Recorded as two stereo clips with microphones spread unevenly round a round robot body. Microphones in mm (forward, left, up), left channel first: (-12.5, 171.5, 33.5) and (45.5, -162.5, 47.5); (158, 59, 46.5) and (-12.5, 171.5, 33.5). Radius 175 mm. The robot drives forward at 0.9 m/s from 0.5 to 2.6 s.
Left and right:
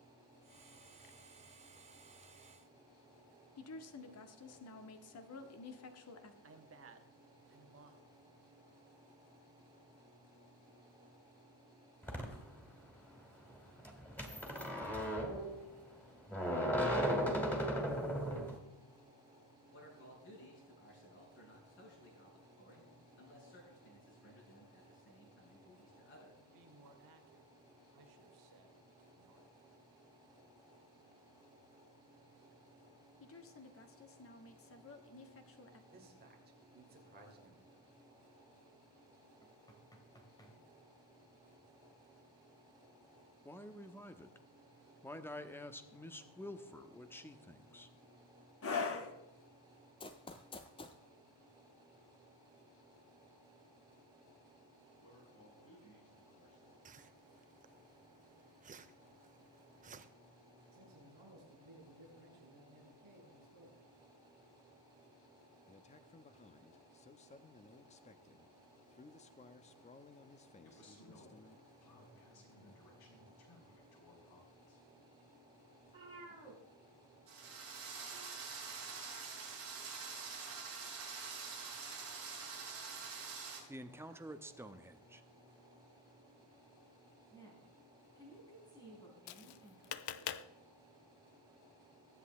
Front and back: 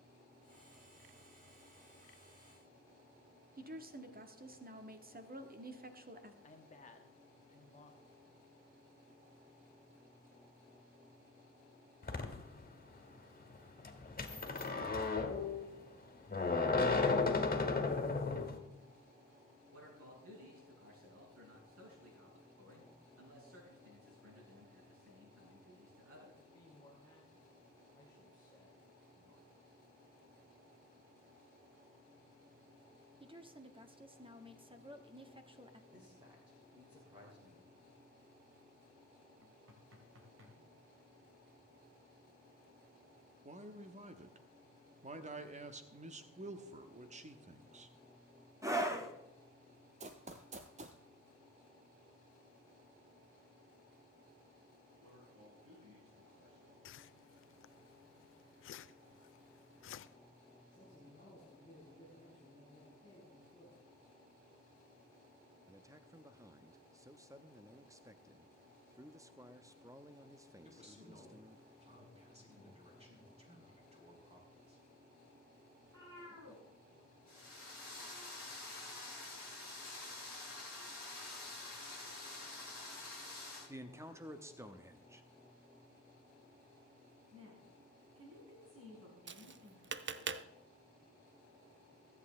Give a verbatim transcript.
Peter Saint Augustus now made several ineffectual efforts. I'm bad. What are called duties to ourselves are not socially obligatory unless circumstances render them at the same time duties to others. Be more active, I should say. Peter Saint Augustus now made several ineffectual efforts. This fact would surprise me. Why revive it? Might I ask Miss Wilfer what she thinks? Attack from behind, so sudden and unexpected, threw the squire sprawling on his face. It was snow, uh, passing in the direction of the turnpike toward Providence. The encounter at Stonehenge. Ned, can you conceive of anything?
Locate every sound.
3.6 s a woman speaking: 125° left, 1.4 m
6.4 s a man speaking: 65° right, 1.3 m
12.0 s a door slam: 15° left, 1.9 m
19.7 s a man speaking: 155° left, 5.5 m
26.4 s a man speaking: 110° right, 1.9 m
33.2 s a woman speaking: 100° left, 1.5 m
35.9 s a man speaking: 145° right, 2.5 m
39.4 s knocking: straight behind, 1.7 m
43.5 s a man speaking: straight behind, 0.8 m
48.6 s a scream: 80° left, 1.6 m
50.0 s running footsteps: 165° left, 0.6 m
55.0 s a man speaking: 150° left, 4 m
56.9 s a whoosh: 10° right, 0.5 m
60.7 s a man speaking: 105° right, 6 m
65.6 s a man speaking: 110° left, 0.6 m
70.6 s a man speaking: 85° left, 5.5 m
75.8 s a cat meowing: 155° right, 5.5 m
77.3 s a drill: 135° right, 7 m
83.7 s a man speaking: 160° right, 0.7 m
87.3 s a woman speaking: straight behind, 4.5 m
89.3 s tapping: 110° left, 0.7 m